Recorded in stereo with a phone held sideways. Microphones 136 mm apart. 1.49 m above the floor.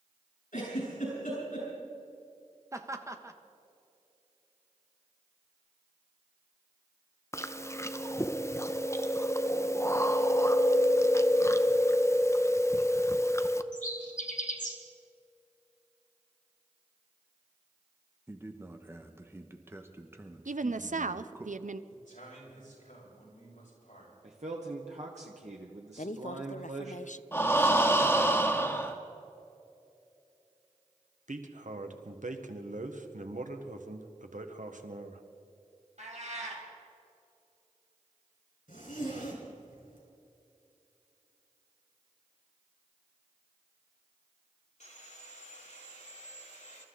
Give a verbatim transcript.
He did not add that he detested tournaments. Even the South, the admin. Time has come when we must part. I felt intoxicated with the then sublime he pleasure. Beat hard and bake in a loaf in a moderate oven about half an hour.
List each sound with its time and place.
0.5 s a giggle: 80° left, 7.5 m
2.7 s laughter: 25° right (ahead or behind), 1.1 m
7.3 s chewing: 20° left (ahead or behind), 0.6 m
13.7 s a bird: 75° left (ahead or behind), 2.5 m
18.3 s a man speaking: 20° right (ahead or behind), 1.0 m
20.4 s a woman speaking: 70° right (ahead or behind), 0.6 m
21.9 s a man speaking: 70° left (ahead or behind), 6.5 m
24.2 s a man speaking: 60° right (ahead or behind), 1.3 m
26.0 s a woman speaking: 70° left (ahead or behind), 0.5 m
27.3 s breathing: 15° left (ahead or behind), 1.4 m
31.3 s a man speaking: 70° right (ahead or behind), 1.4 m
36.0 s a cat meowing: 60° right (ahead or behind), 3 m
38.7 s a zipper: 80° left, 5 m
44.8 s sawing: 65° left (ahead or behind), 2 m